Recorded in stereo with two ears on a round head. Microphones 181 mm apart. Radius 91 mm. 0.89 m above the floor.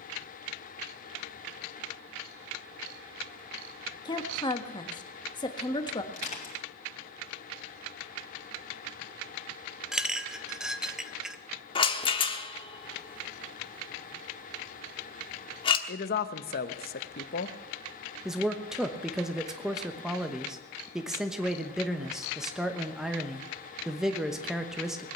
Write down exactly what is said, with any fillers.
Camp Cloud Quest, September twelfth. It is often so with sick people. His work took because of its coarser qualities, the accentuated bitterness, the startling irony, the vigorous characteristics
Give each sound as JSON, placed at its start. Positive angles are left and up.
{"t": 4.0, "sound": "a woman speaking", "side_deg": 20, "distance_m": 1.3}
{"t": 6.1, "sound": "crushing", "side_deg": 35, "distance_m": 3.0}
{"t": 9.9, "sound": "a clink", "side_deg": -5, "distance_m": 0.7}
{"t": 11.8, "sound": "a rattle", "side_deg": 25, "distance_m": 1.1}
{"t": 15.9, "sound": "a woman speaking", "side_deg": 50, "distance_m": 0.9}
{"t": 18.2, "sound": "a man speaking", "side_deg": 0, "distance_m": 1.0}